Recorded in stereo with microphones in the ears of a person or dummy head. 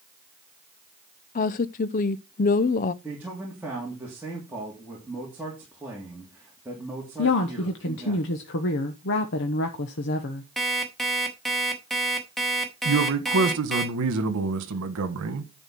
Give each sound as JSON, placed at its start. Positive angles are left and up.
{"t": 1.4, "sound": "a woman speaking", "side_deg": 40, "distance_m": 0.6}
{"t": 3.0, "sound": "a man speaking", "side_deg": -10, "distance_m": 2.5}
{"t": 7.2, "sound": "a woman speaking", "side_deg": 60, "distance_m": 1.0}
{"t": 10.6, "sound": "an alarm clock", "side_deg": 0, "distance_m": 1.4}
{"t": 12.8, "sound": "a man speaking", "side_deg": -70, "distance_m": 1.5}